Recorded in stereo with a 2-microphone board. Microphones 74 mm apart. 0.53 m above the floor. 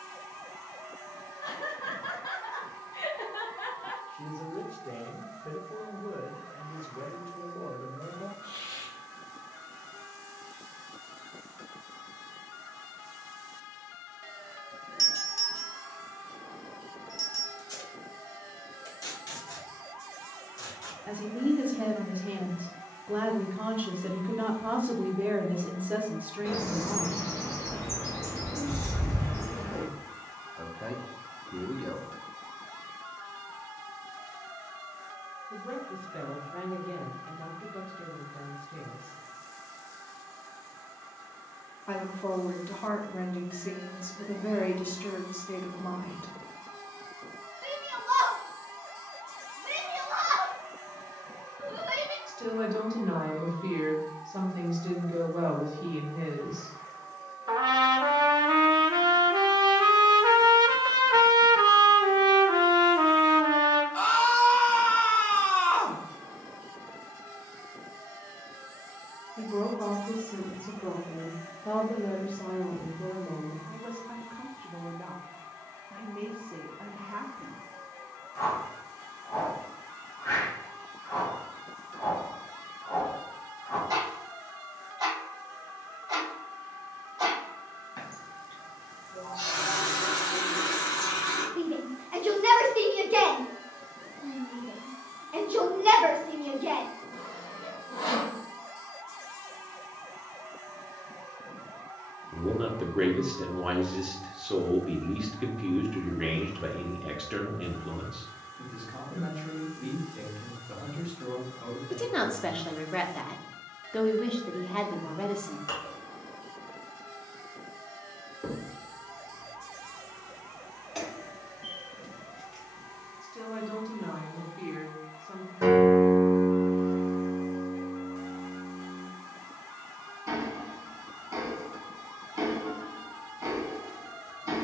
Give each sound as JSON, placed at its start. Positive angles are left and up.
{"t": 1.4, "sound": "laughter", "side_deg": 70, "distance_m": 1.6}
{"t": 4.1, "sound": "a man speaking", "side_deg": 25, "distance_m": 1.5}
{"t": 8.4, "sound": "a hiss", "side_deg": 50, "distance_m": 2.5}
{"t": 15.0, "sound": "a doorbell", "side_deg": 50, "distance_m": 2.5}
{"t": 17.6, "sound": "tape being pulled", "side_deg": 60, "distance_m": 1.7}
{"t": 21.1, "sound": "a woman speaking", "side_deg": -25, "distance_m": 0.8}
{"t": 26.4, "sound": "a bird", "side_deg": 40, "distance_m": 1.8}
{"t": 30.6, "sound": "a man speaking", "side_deg": 5, "distance_m": 0.6}
{"t": 35.5, "sound": "a woman speaking", "side_deg": 15, "distance_m": 1.2}
{"t": 41.9, "sound": "a woman speaking", "side_deg": 25, "distance_m": 1.1}
{"t": 47.6, "sound": "a shout", "side_deg": -35, "distance_m": 0.8}
{"t": 52.3, "sound": "a woman speaking", "side_deg": -65, "distance_m": 1.7}
{"t": 57.5, "sound": "a trumpet", "side_deg": -70, "distance_m": 0.6}
{"t": 63.9, "sound": "a scream", "side_deg": 20, "distance_m": 1.1}
{"t": 69.4, "sound": "a woman speaking", "side_deg": 20, "distance_m": 1.2}
{"t": 73.7, "sound": "a woman speaking", "side_deg": -20, "distance_m": 0.6}
{"t": 78.4, "sound": "a whoosh", "side_deg": 40, "distance_m": 1.2}
{"t": 83.9, "sound": "ticking", "side_deg": -60, "distance_m": 2.5}
{"t": 88.0, "sound": "a running tap", "side_deg": 75, "distance_m": 2.5}
{"t": 91.6, "sound": "a shout", "side_deg": -20, "distance_m": 0.7}
{"t": 97.1, "sound": "sawing", "side_deg": 75, "distance_m": 0.9}
{"t": 102.3, "sound": "a man speaking", "side_deg": -10, "distance_m": 0.7}
{"t": 108.6, "sound": "a man speaking", "side_deg": -15, "distance_m": 1.4}
{"t": 111.9, "sound": "a woman speaking", "side_deg": 10, "distance_m": 0.8}
{"t": 115.7, "sound": "dishes clattering", "side_deg": 55, "distance_m": 1.8}
{"t": 118.4, "sound": "a crack", "side_deg": 0, "distance_m": 1.8}
{"t": 123.2, "sound": "a woman speaking", "side_deg": 5, "distance_m": 0.9}
{"t": 125.6, "sound": "a guitar", "side_deg": -45, "distance_m": 1.3}
{"t": 130.3, "sound": "ticking", "side_deg": -45, "distance_m": 0.7}